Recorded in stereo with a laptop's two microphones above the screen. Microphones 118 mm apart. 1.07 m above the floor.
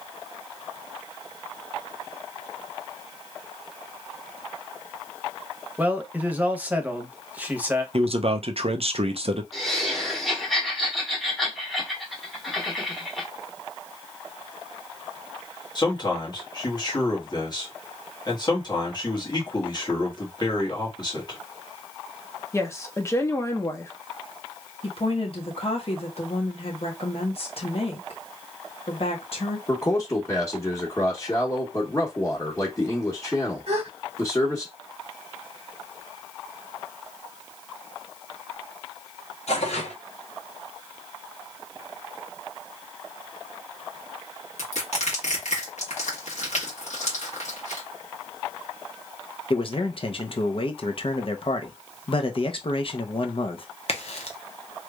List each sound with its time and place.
5.8 s a man speaking: 15° right (ahead or behind), 1.0 m
7.9 s a man speaking: 55° right (ahead or behind), 0.5 m
9.5 s laughter: centre (ahead or behind), 1.6 m
15.8 s a man speaking: 35° left (ahead or behind), 1.5 m
22.5 s a woman speaking: 25° left (ahead or behind), 0.7 m
24.8 s a woman speaking: 55° left (ahead or behind), 1.1 m
29.7 s a man speaking: 25° left (ahead or behind), 1.1 m
33.7 s a gasp: 55° right (ahead or behind), 1.5 m
39.5 s tearing paper: 65° left (ahead or behind), 1.1 m
44.6 s crushing: 75° left (ahead or behind), 1.5 m
49.5 s a man speaking: 50° left (ahead or behind), 0.8 m
53.9 s a crack: 65° left (ahead or behind), 0.8 m